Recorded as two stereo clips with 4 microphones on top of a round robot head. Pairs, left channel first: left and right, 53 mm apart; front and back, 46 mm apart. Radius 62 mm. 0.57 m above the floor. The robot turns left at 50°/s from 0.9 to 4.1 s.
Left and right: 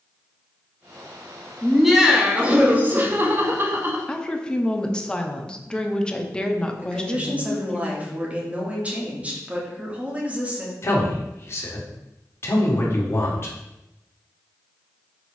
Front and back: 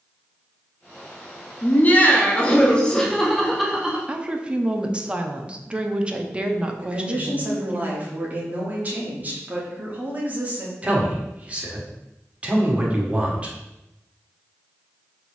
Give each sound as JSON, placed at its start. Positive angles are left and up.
{"t": 1.6, "sound": "laughter", "azimuth_deg": 5, "distance_m": 0.8}
{"t": 4.1, "sound": "a woman speaking", "azimuth_deg": 145, "distance_m": 0.6}
{"t": 6.8, "sound": "a woman speaking", "azimuth_deg": -145, "distance_m": 1.3}
{"t": 10.8, "sound": "a man speaking", "azimuth_deg": 120, "distance_m": 1.2}